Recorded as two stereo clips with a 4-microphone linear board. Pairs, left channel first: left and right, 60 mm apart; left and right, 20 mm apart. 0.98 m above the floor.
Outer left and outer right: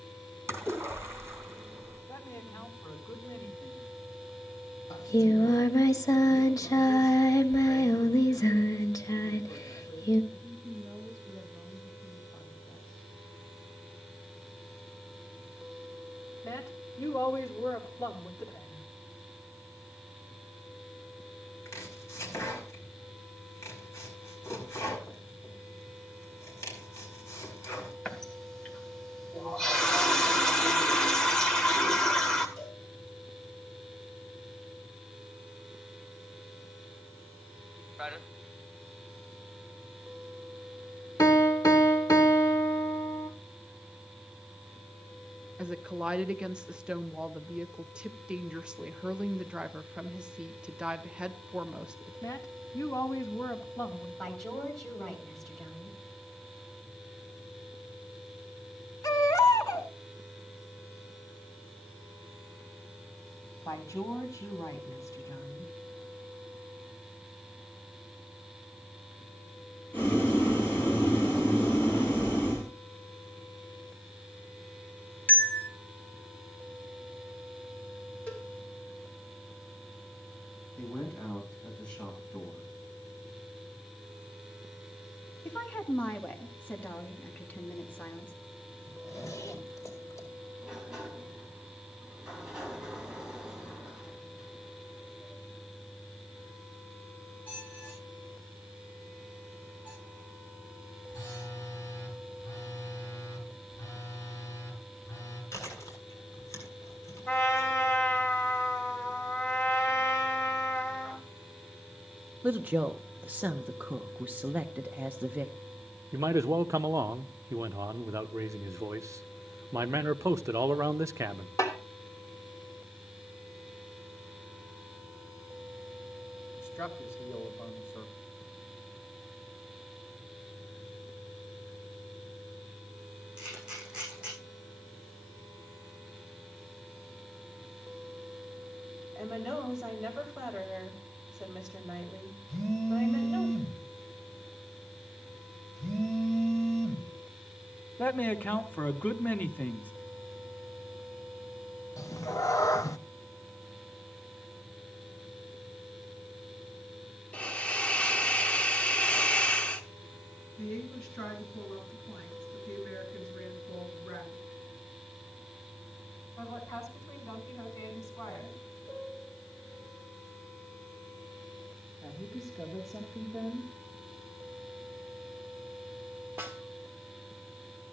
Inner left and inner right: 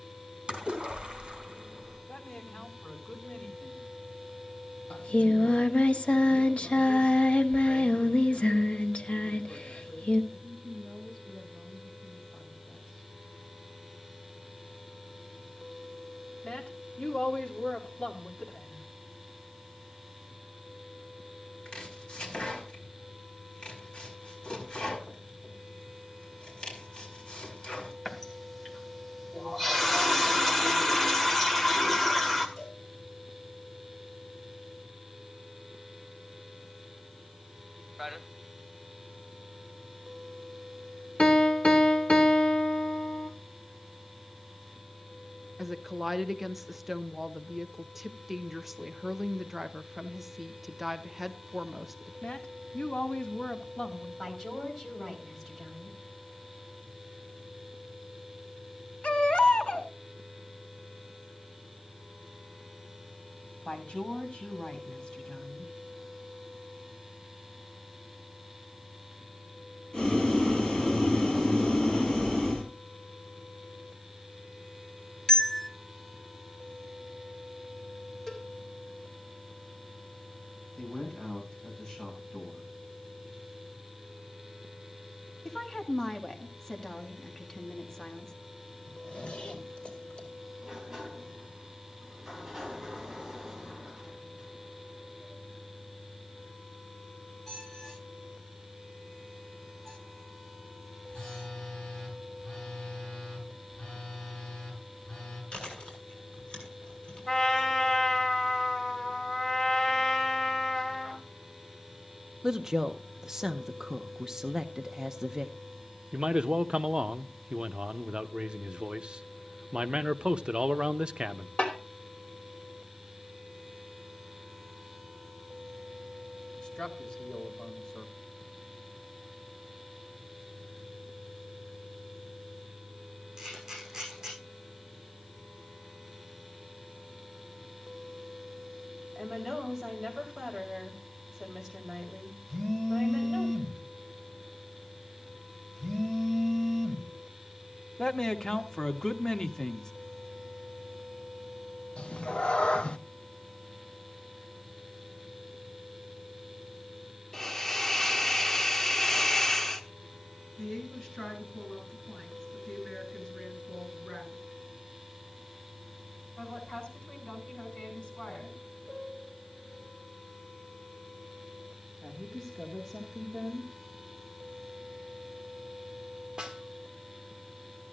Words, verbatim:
You are my sunshine, my only sunshine. You. Matt, you always were a plum with the pen. As it collided against the stone wall, the vehicle tipped dangerously, hurling the driver from his seat to dive head foremost. Matt, you always were a plum. By George, you're right, Mister Johnny. By George, you're right, Mister Johnny. He went out at the shop door. If I had my way, said Dolly after ten minutes' silence. Little Joe, the son of the cook, was selected as the victim. You might as well come along, he went on without raising his voice. My men are posted all around this cabin. He struck his heel upon the surface. Emma knows I never flatter her, said Mister Knightley. But I meant no. That may account for a good many things. The English tried to pull up the planks, but the Americans ran bold round. But what passed between Don Quixote and his squire? Had he discovered something then?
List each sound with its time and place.
0.5 s a splash: 45° right (ahead or behind), 3.5 m
2.1 s a man speaking: 50° left (ahead or behind), 2.5 m
4.9 s singing: 80° left, 1.0 m
10.3 s a woman speaking: 20° left (ahead or behind), 6 m
16.4 s a woman speaking: 55° left (ahead or behind), 2.5 m
21.6 s chopping: 45° left (ahead or behind), 5 m
28.1 s a running tap: 15° left (ahead or behind), 2 m
32.6 s a cowbell: 15° left (ahead or behind), 6.5 m
38.0 s a man speaking: 15° right (ahead or behind), 0.9 m
41.2 s a piano: 75° left (ahead or behind), 1.6 m
45.6 s a woman speaking: 15° right (ahead or behind), 0.8 m
52.2 s a woman speaking: 60° left (ahead or behind), 1.8 m
54.2 s a woman speaking: 10° left (ahead or behind), 5 m
59.0 s a baby crying: 85° left, 2.0 m
63.6 s a woman speaking: 55° left (ahead or behind), 7 m
69.9 s boiling: 30° left (ahead or behind), 6 m
75.3 s a bell: 30° left (ahead or behind), 1.1 m
78.3 s a cowbell: 25° left (ahead or behind), 3 m
80.8 s a man speaking: 20° left (ahead or behind), 7 m
85.5 s a woman speaking: 30° left (ahead or behind), 1.7 m
88.9 s a zipper: 55° left (ahead or behind), 4.5 m
90.6 s a sliding door: 15° right (ahead or behind), 4 m
97.5 s a squeak: 30° left (ahead or behind), 10 m
101.1 s a phone buzzing: 45° left (ahead or behind), 7 m
105.5 s chewing: 50° left (ahead or behind), 6.5 m
107.3 s a trumpet: 35° left (ahead or behind), 3.5 m
112.4 s a woman speaking: 25° right (ahead or behind), 0.6 m
116.1 s a man speaking: 55° right (ahead or behind), 0.7 m
121.6 s a snare drum: 70° left (ahead or behind), 3 m
126.6 s a man speaking: 45° left (ahead or behind), 1.5 m
133.4 s a camera shutter: 15° right (ahead or behind), 9 m
139.2 s a woman speaking: 10° right (ahead or behind), 5.5 m
142.5 s a phone buzzing: 10° left (ahead or behind), 3 m
148.0 s a man speaking: 30° left (ahead or behind), 1.0 m
152.0 s a cat meowing: 65° left (ahead or behind), 0.6 m
157.3 s a hiss: 25° left (ahead or behind), 1.0 m
160.6 s a woman speaking: 20° left (ahead or behind), 8.5 m
166.4 s a woman speaking: 50° left (ahead or behind), 8 m
168.9 s a piano: 55° left (ahead or behind), 5 m
172.0 s a woman speaking: 5° left (ahead or behind), 2 m
176.4 s a snare drum: 35° right (ahead or behind), 1.9 m